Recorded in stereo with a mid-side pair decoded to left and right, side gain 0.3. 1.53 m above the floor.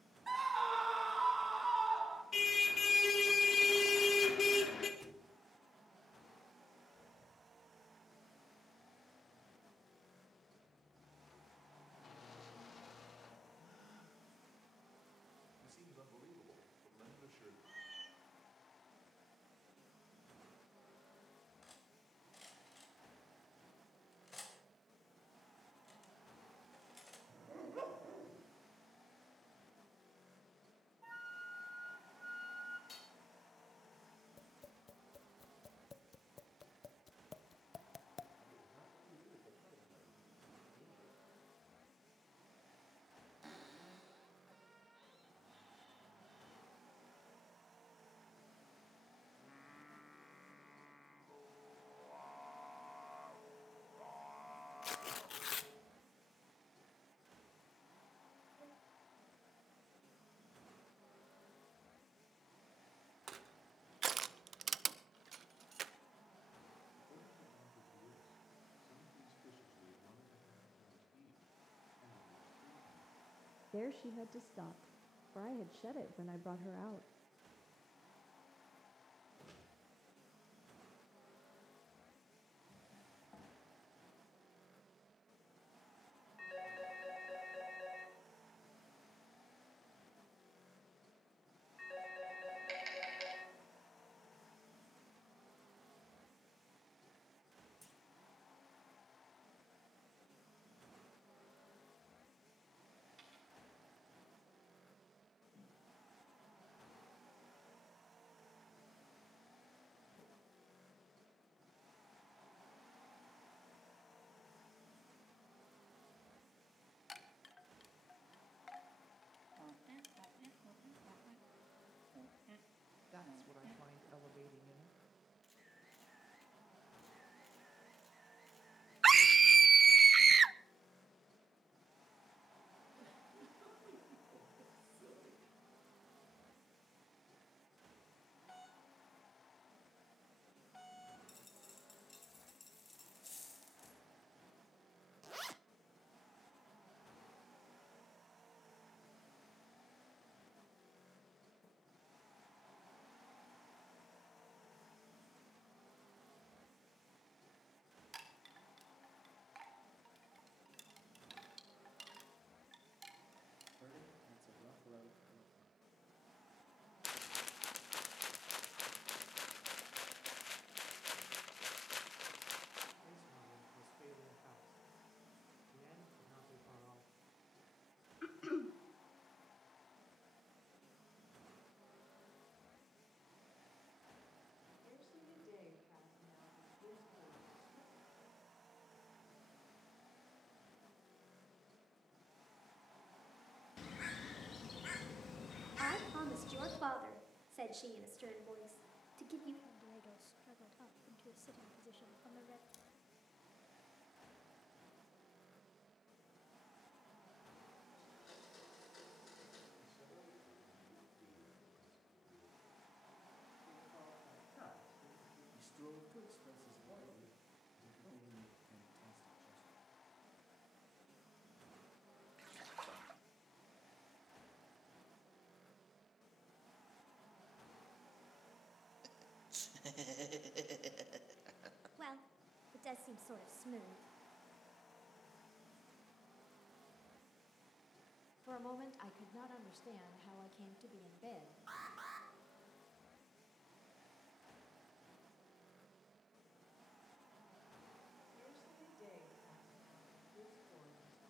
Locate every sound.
0.3 s a scream: 40° right, 2 m; by 2.2 s 35° right, 4.5 m
2.3 s a car horn: 55° left, 2.5 m
5.0 s a thud: 15° left, 3 m
7.0 s a sliding door: 60° left, 1.5 m
13.6 s a gasp: 70° left, 10 m
15.6 s a man speaking: 45° right, 5.5 m
17.6 s a cat meowing: 20° right, 2.5 m
21.6 s cutlery clinking: 25° left, 5 m
27.3 s a dog barking: 55° right, 3.5 m
31.0 s a flute: 15° right, 5.5 m
32.9 s hammering: 55° left, 5 m
34.4 s tapping: 50° left, 1.1 m
38.4 s a man speaking: 10° right, 6.5 m
43.4 s a cupboard door: 20° right, 4.5 m
49.4 s singing: 15° left, 2 m
54.8 s tearing paper: 70° left, 0.7 m
58.6 s a violin: 50° right, 2.5 m
63.3 s crushing: 70° right, 0.6 m
67.0 s a man speaking: 65° left, 3.5 m
73.7 s a woman speaking: straight ahead, 0.9 m
79.4 s a whoosh: 10° right, 5.5 m
82.7 s a drawer: 40° left, 3.5 m
86.4 s a phone ringing: 25° left, 7.5 m
92.7 s tapping: 50° right, 6 m
97.8 s a clunk: 5° left, 2.0 m
103.2 s a dropped coin: 50° right, 7 m
105.5 s a snare drum: 55° left, 7.5 m
110.2 s footsteps: 70° left, 6 m
117.1 s a chime: 40° left, 1.6 m
119.6 s a squeak: 50° right, 1.6 m
123.1 s a woman speaking: 35° right, 1.9 m
125.4 s a camera shutter: 15° right, 5 m
129.0 s a scream: 55° right, 0.5 m
132.9 s a giggle: 55° right, 7 m
138.5 s a doorbell: 15° left, 3 m
141.3 s a dropped coin: 35° left, 3.5 m
145.2 s a zipper: 20° right, 0.5 m
151.6 s footsteps: 50° left, 5.5 m
158.1 s a chime: 40° right, 2.5 m
163.8 s a man speaking: 50° right, 4 m
167.0 s a rattle: 45° left, 0.9 m
173.0 s a man speaking: 10° right, 3.5 m
178.2 s throat clearing: 35° left, 1.7 m
184.8 s a woman speaking: 60° left, 5.5 m
193.8 s a bird: 70° left, 2 m
195.8 s a woman speaking: 40° right, 4 m
199.6 s a woman speaking: 30° left, 1.0 m
202.7 s scissors: 55° left, 3 m
208.0 s a blender: 60° left, 10 m
209.8 s a man speaking: 5° right, 7.5 m
213.7 s a woman speaking: 50° left, 4 m
215.5 s a man speaking: straight ahead, 3 m
222.4 s a splash: 45° right, 0.9 m
229.0 s laughter: 55° right, 1.9 m
232.0 s a woman speaking: 50° right, 2 m
238.5 s a woman speaking: 30° left, 3 m
241.7 s an alarm: 40° right, 4 m
248.4 s a woman speaking: 35° left, 6.5 m